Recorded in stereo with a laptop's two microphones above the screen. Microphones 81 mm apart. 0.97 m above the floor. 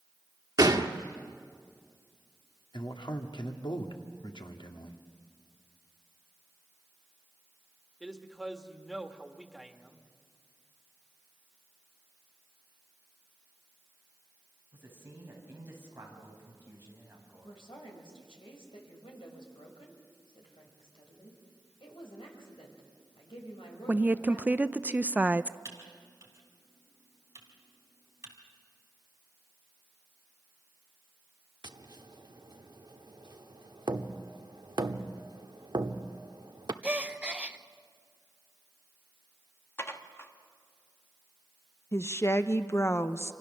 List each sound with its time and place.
0.6 s a gunshot: 50° right (ahead or behind), 1.5 m
2.7 s a man speaking: 65° left (ahead or behind), 1.9 m
8.0 s a man speaking: 5° right (ahead or behind), 1.8 m
14.7 s a man speaking: 25° right (ahead or behind), 5.5 m
17.4 s a woman speaking: 80° left, 5 m
23.9 s a woman speaking: 15° right (ahead or behind), 0.5 m
25.6 s typing on a keyboard: 35° right (ahead or behind), 3 m
31.6 s tapping: 55° right (ahead or behind), 0.9 m
36.8 s a gasp: 15° right (ahead or behind), 0.7 m
39.8 s dishes clattering: 30° left (ahead or behind), 1.1 m
41.9 s a woman speaking: 30° left (ahead or behind), 0.8 m